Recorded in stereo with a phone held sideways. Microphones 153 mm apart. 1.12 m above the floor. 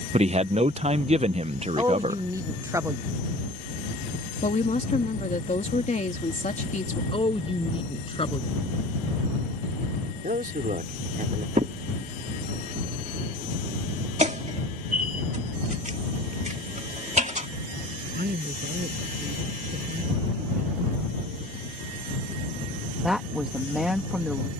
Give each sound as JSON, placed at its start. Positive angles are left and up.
{"t": 0.1, "sound": "a man speaking", "side_deg": -45}
{"t": 1.8, "sound": "a woman speaking", "side_deg": -20}
{"t": 4.4, "sound": "a woman speaking", "side_deg": 55}
{"t": 7.1, "sound": "a woman speaking", "side_deg": 35}
{"t": 10.2, "sound": "a man speaking", "side_deg": -70}
{"t": 11.6, "sound": "a crack", "side_deg": -50}
{"t": 18.1, "sound": "a woman speaking", "side_deg": -90}
{"t": 23.0, "sound": "a woman speaking", "side_deg": -5}